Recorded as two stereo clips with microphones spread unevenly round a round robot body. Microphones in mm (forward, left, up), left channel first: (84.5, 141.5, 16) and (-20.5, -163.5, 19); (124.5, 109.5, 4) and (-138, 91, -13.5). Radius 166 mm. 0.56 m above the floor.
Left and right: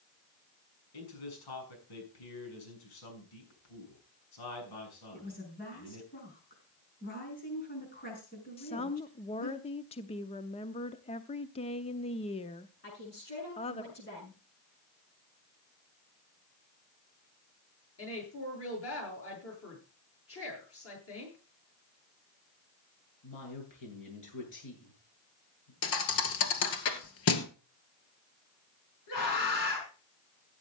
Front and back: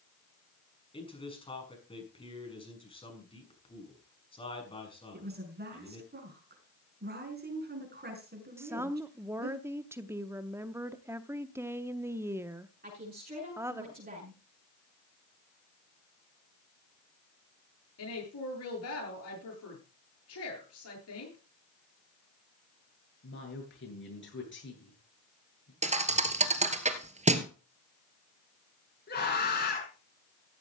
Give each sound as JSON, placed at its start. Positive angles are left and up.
{"t": 0.9, "sound": "a man speaking", "azimuth_deg": 75, "distance_m": 6.5}
{"t": 5.1, "sound": "a woman speaking", "azimuth_deg": 135, "distance_m": 5.0}
{"t": 8.6, "sound": "a woman speaking", "azimuth_deg": 120, "distance_m": 0.7}
{"t": 12.8, "sound": "a woman speaking", "azimuth_deg": 130, "distance_m": 7.5}
{"t": 18.0, "sound": "a woman speaking", "azimuth_deg": 25, "distance_m": 9.0}
{"t": 23.2, "sound": "a woman speaking", "azimuth_deg": 45, "distance_m": 9.0}
{"t": 25.8, "sound": "a thud", "azimuth_deg": 120, "distance_m": 1.5}
{"t": 29.1, "sound": "a scream", "azimuth_deg": 55, "distance_m": 8.0}